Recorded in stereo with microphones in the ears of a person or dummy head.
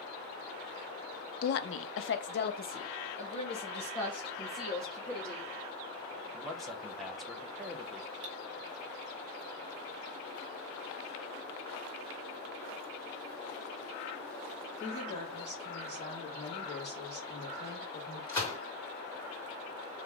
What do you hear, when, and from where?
1.4 s a woman speaking: 50° left (ahead or behind), 0.5 m; by 5.5 s 20° left (ahead or behind), 2.5 m
6.3 s a man speaking: centre (ahead or behind), 0.6 m
8.2 s cutlery clinking: 50° right (ahead or behind), 0.6 m
14.8 s a woman speaking: 30° left (ahead or behind), 1.9 m
18.3 s a gunshot: 20° left (ahead or behind), 2.5 m